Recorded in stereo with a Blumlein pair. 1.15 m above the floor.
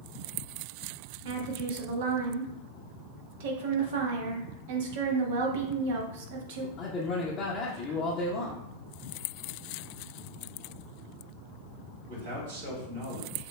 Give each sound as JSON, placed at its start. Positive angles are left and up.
{"t": 1.2, "sound": "a woman speaking", "azimuth_deg": -55, "distance_m": 0.9}
{"t": 6.8, "sound": "a man speaking", "azimuth_deg": 25, "distance_m": 0.9}
{"t": 12.1, "sound": "a man speaking", "azimuth_deg": -55, "distance_m": 2.0}